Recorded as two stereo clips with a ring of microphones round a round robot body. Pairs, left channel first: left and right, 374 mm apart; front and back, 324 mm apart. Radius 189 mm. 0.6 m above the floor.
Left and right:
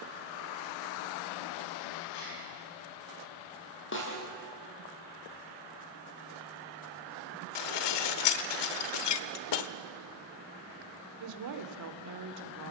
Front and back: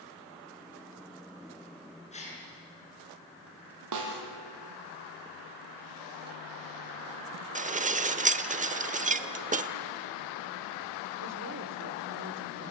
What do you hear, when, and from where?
2.1 s a gasp: 70° left, 8 m
3.9 s a snare drum: 150° left, 5.5 m
7.5 s dishes clattering: 110° left, 1.2 m
11.2 s a woman speaking: 125° right, 2.5 m